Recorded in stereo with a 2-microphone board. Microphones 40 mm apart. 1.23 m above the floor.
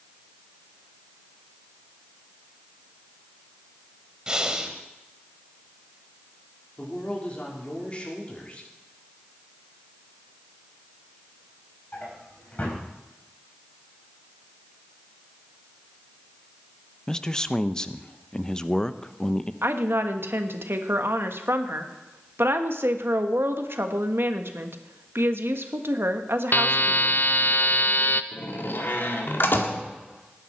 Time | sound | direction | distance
4.3 | breathing | 20° right (ahead or behind) | 1.3 m
6.8 | a man speaking | 30° left (ahead or behind) | 4 m
11.9 | a drawer | 40° left (ahead or behind) | 4.5 m
17.1 | a man speaking | 15° left (ahead or behind) | 0.7 m
19.6 | a woman speaking | 75° right (ahead or behind) | 1.3 m
26.5 | a buzzer | 55° left (ahead or behind) | 0.6 m
28.3 | a door slam | 65° left (ahead or behind) | 1.8 m